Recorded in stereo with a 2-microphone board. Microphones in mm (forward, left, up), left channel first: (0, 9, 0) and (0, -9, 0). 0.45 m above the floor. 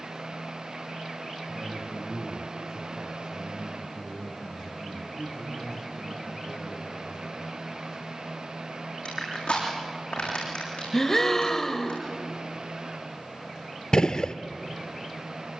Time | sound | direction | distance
1.5 | a man speaking | 35° right (ahead or behind) | 4 m
5.2 | a man speaking | 45° left (ahead or behind) | 7.5 m
9.1 | crushing | 65° left (ahead or behind) | 8.5 m
10.9 | a gasp | 20° left (ahead or behind) | 1.3 m
13.9 | a gunshot | 40° left (ahead or behind) | 0.6 m